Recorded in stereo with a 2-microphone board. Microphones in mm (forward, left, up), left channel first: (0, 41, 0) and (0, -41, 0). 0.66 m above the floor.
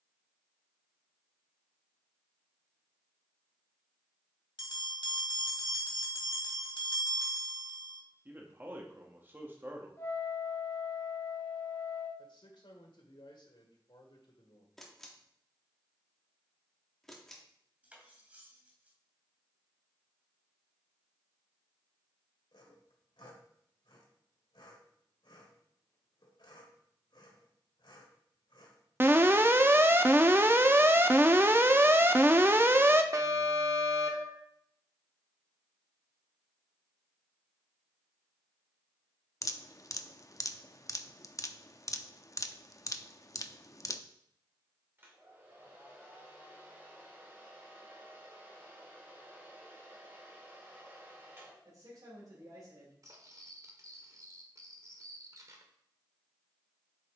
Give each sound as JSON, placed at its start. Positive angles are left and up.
{"t": 4.6, "sound": "a bell", "side_deg": 80, "distance_m": 1.5}
{"t": 8.2, "sound": "a man speaking", "side_deg": -25, "distance_m": 1.1}
{"t": 10.0, "sound": "a flute", "side_deg": 35, "distance_m": 1.9}
{"t": 12.2, "sound": "a man speaking", "side_deg": 75, "distance_m": 1.9}
{"t": 14.8, "sound": "a camera shutter", "side_deg": 5, "distance_m": 1.5}
{"t": 17.8, "sound": "cutlery clinking", "side_deg": -15, "distance_m": 2.0}
{"t": 22.5, "sound": "sawing", "side_deg": 70, "distance_m": 1.9}
{"t": 29.0, "sound": "an alarm", "side_deg": -25, "distance_m": 0.5}
{"t": 33.1, "sound": "an alarm", "side_deg": -35, "distance_m": 0.8}
{"t": 39.4, "sound": "dripping", "side_deg": 40, "distance_m": 0.5}
{"t": 45.0, "sound": "a hair dryer", "side_deg": -25, "distance_m": 2.5}
{"t": 51.6, "sound": "a man speaking", "side_deg": -55, "distance_m": 3.5}
{"t": 53.0, "sound": "cutlery clinking", "side_deg": -45, "distance_m": 1.2}